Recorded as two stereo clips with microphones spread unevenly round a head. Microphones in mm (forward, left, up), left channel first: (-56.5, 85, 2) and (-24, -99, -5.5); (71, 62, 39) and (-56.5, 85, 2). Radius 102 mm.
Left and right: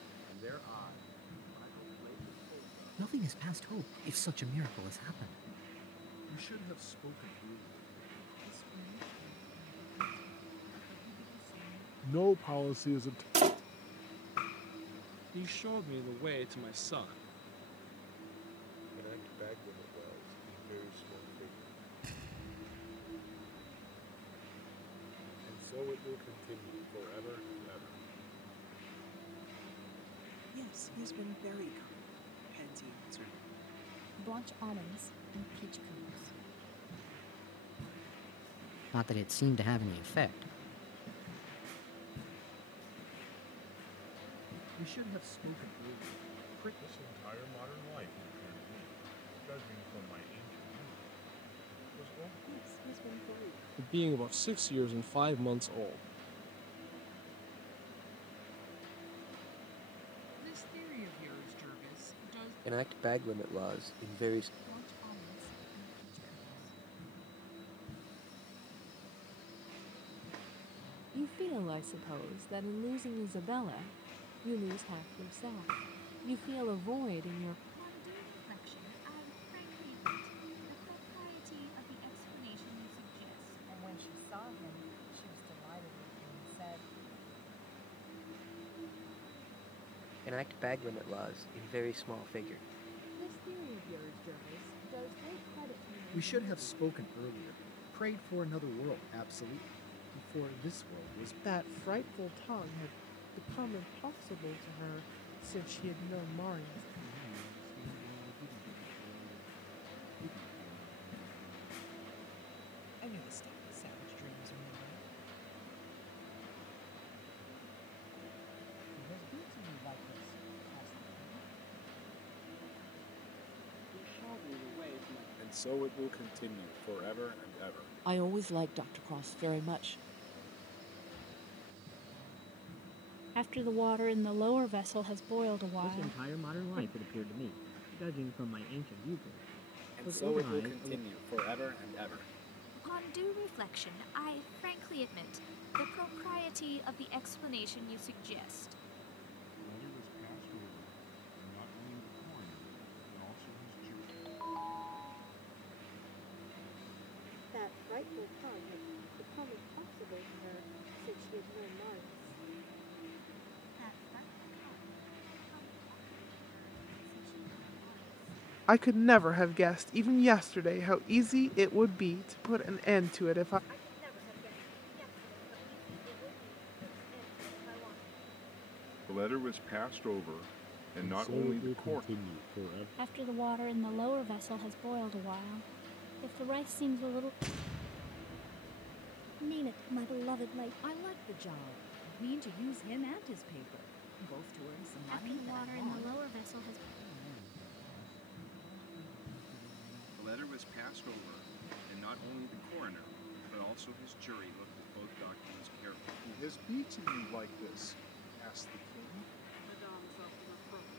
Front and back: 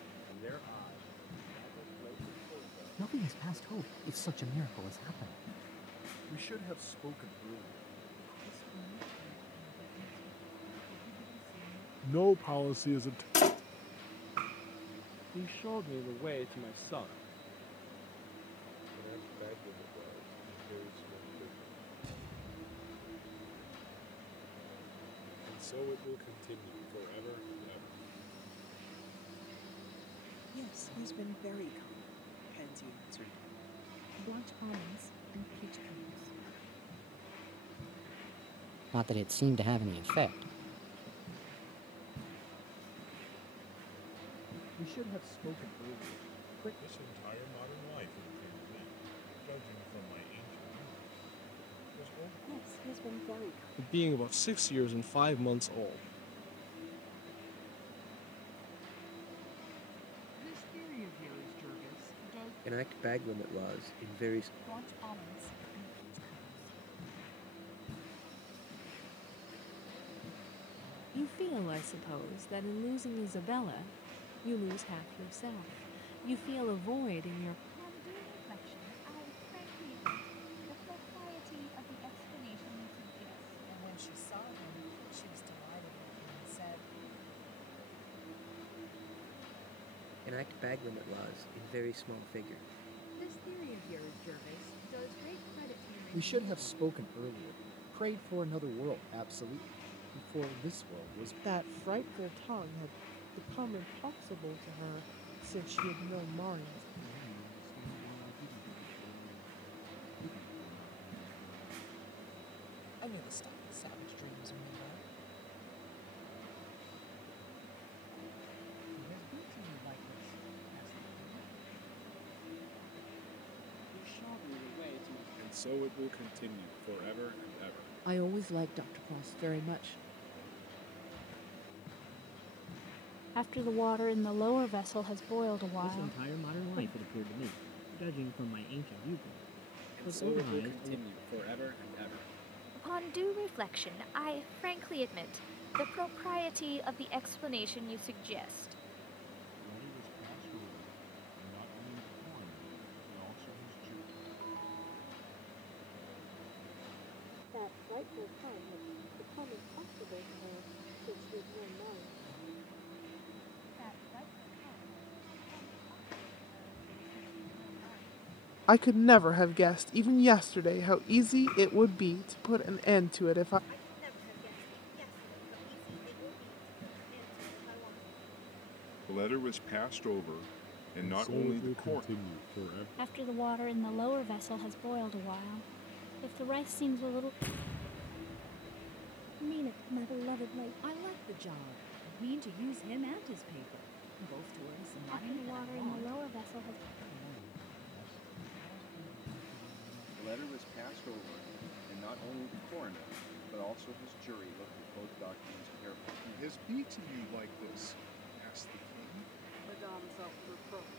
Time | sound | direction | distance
0.3 | a man speaking | 30° right | ?
3.0 | a man speaking | 55° right | ?
6.3 | a man speaking | 65° left | ?
8.4 | a woman speaking | 65° right | ?
12.0 | a man speaking | 30° left | ?
13.3 | a door slam | 20° right | ?
15.3 | a man speaking | 75° right | ?
19.0 | a man speaking | 130° right | ?
22.0 | an explosion | 125° right | ?
25.5 | a man speaking | straight ahead | ?
30.5 | a woman speaking | 45° right | ?
34.2 | a woman speaking | 145° right | ?
38.9 | a man speaking | 115° left | ?
44.8 | a man speaking | 75° right | ?
46.8 | a man speaking | 10° left | ?
52.5 | a woman speaking | 65° left | ?
53.8 | a man speaking | 15° right | ?
60.4 | a woman speaking | 100° right | ?
62.6 | a man speaking | 145° right | ?
64.6 | a woman speaking | 60° left | ?
71.1 | a woman speaking | 15° right | ?
77.7 | a woman speaking | 100° right | ?
83.7 | a woman speaking | 5° left | ?
90.3 | a man speaking | 165° right | ?
93.1 | a woman speaking | 10° right | ?
96.1 | a man speaking | 120° left | ?
101.4 | a woman speaking | 130° left | ?
107.0 | a man speaking | 25° right | ?
113.0 | a woman speaking | 40° left | ?
119.0 | a man speaking | 160° left | ?
123.9 | a man speaking | 5° left | ?
125.4 | a man speaking | 170° left | ?
128.1 | a woman speaking | 135° right | ?
133.3 | a woman speaking | 35° right | ?
135.8 | a man speaking | 5° left | ?
140.0 | a man speaking | 160° right | ?
142.8 | a woman speaking | 85° left | ?
149.6 | a man speaking | 145° left | ?
154.1 | a ringtone | 170° right | ?
157.5 | a woman speaking | 125° right | ?
163.8 | a woman speaking | 95° right | ?
168.7 | a woman speaking | 10° left | ?
173.7 | a woman speaking | 5° left | ?
179.1 | a man speaking | 5° left | ?
181.0 | a man speaking | 15° right | ?
183.0 | a woman speaking | 20° right | ?
187.4 | an explosion | 5° left | ?
189.4 | a woman speaking | 135° right | ?
190.8 | a woman speaking | 140° left | ?
195.1 | a woman speaking | 110° right | ?
197.0 | a man speaking | 40° left | ?
200.2 | a man speaking | 80° right | ?
206.2 | a man speaking | 170° left | ?
209.6 | a woman speaking | 100° left | ?